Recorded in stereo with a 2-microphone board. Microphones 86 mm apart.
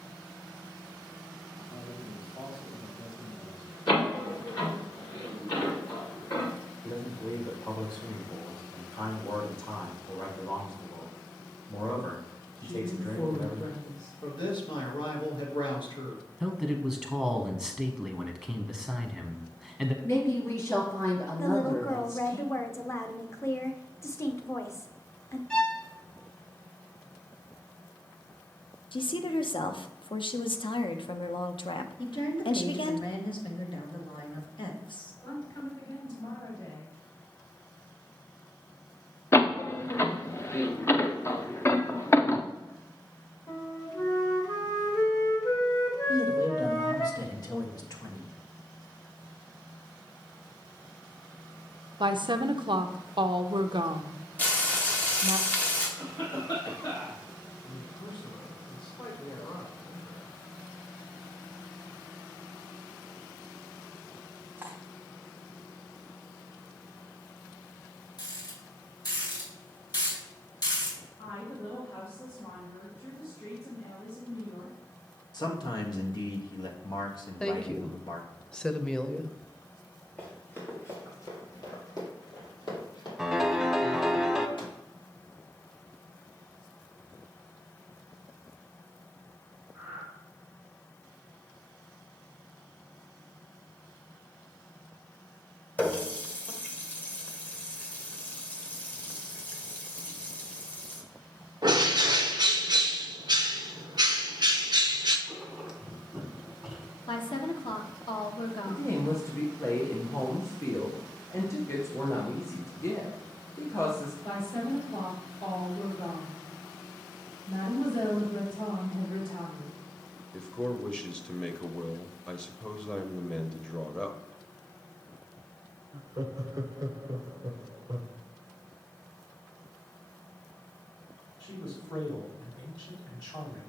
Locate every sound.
1.6 s a man speaking: 60° left (ahead or behind), 3.5 m; by 3.8 s 65° left (ahead or behind), 5 m
3.9 s a door slam: 60° left (ahead or behind), 1.9 m
6.8 s a man speaking: 60° left (ahead or behind), 2.5 m
12.6 s a woman speaking: 50° left (ahead or behind), 1.1 m
14.2 s a man speaking: 65° left (ahead or behind), 1.7 m
16.4 s a man speaking: 5° left (ahead or behind), 0.8 m
20.0 s a woman speaking: 40° left (ahead or behind), 2.5 m
21.4 s a woman speaking: 35° left (ahead or behind), 0.8 m
25.5 s a violin: 10° left (ahead or behind), 0.8 m
28.9 s a woman speaking: 80° left, 0.6 m
32.0 s a woman speaking: 70° left (ahead or behind), 1.3 m
35.2 s a woman speaking: 60° left (ahead or behind), 3.5 m
39.3 s a door slam: 30° left (ahead or behind), 0.5 m
43.5 s a flute: 40° left (ahead or behind), 1.5 m
46.1 s a man speaking: 50° left (ahead or behind), 1.4 m
52.0 s a woman speaking: 70° right (ahead or behind), 0.5 m
54.4 s frying: 20° left (ahead or behind), 1.2 m
56.0 s a cough: 55° left (ahead or behind), 2.5 m
57.6 s a man speaking: 75° left (ahead or behind), 3.5 m
64.6 s cutlery clinking: 20° right (ahead or behind), 0.7 m
68.2 s a rattle: 55° left (ahead or behind), 2.5 m
71.2 s a woman speaking: 45° left (ahead or behind), 1.8 m
75.3 s a man speaking: 55° left (ahead or behind), 1.2 m
77.4 s a woman speaking: 10° left (ahead or behind), 0.6 m
80.2 s running footsteps: 15° left (ahead or behind), 2 m; by 83.1 s 60° left (ahead or behind), 3.5 m
83.2 s a piano: 5° right (ahead or behind), 0.7 m
84.6 s a microwave: 70° left (ahead or behind), 1.3 m
89.7 s breathing: 5° right (ahead or behind), 1.9 m
95.8 s a running tap: 20° left (ahead or behind), 0.9 m
101.6 s a bird: 55° right (ahead or behind), 0.7 m
105.3 s writing: 5° right (ahead or behind), 1.2 m
107.1 s a woman speaking: 75° left (ahead or behind), 1.0 m
108.7 s a woman speaking: 35° left (ahead or behind), 0.9 m
114.2 s a woman speaking: 85° left, 3 m
120.3 s a man speaking: 10° left (ahead or behind), 0.6 m
125.9 s laughter: 40° right (ahead or behind), 0.5 m
131.4 s a man speaking: 65° left (ahead or behind), 3 m